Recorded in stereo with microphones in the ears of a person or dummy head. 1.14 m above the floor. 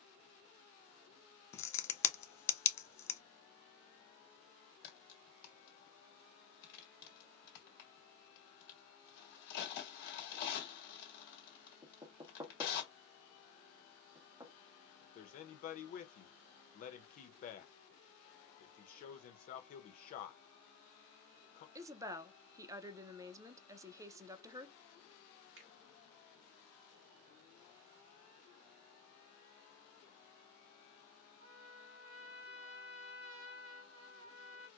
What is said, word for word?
If there's anybody with you, let him keep back. If he shows himself, he'll be shot. Come Isabel, he uttered in amazement as he hastened up to her.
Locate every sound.
1.5 s a crack: 20° left (ahead or behind), 0.7 m
4.8 s a crack: 60° left (ahead or behind), 1.6 m
11.8 s knocking: 25° right (ahead or behind), 0.5 m
15.0 s a man speaking: 40° left (ahead or behind), 0.8 m
21.8 s a woman speaking: 15° right (ahead or behind), 0.5 m
25.6 s a finger snap: 65° right (ahead or behind), 1.0 m
31.4 s a trumpet: 60° right (ahead or behind), 1.7 m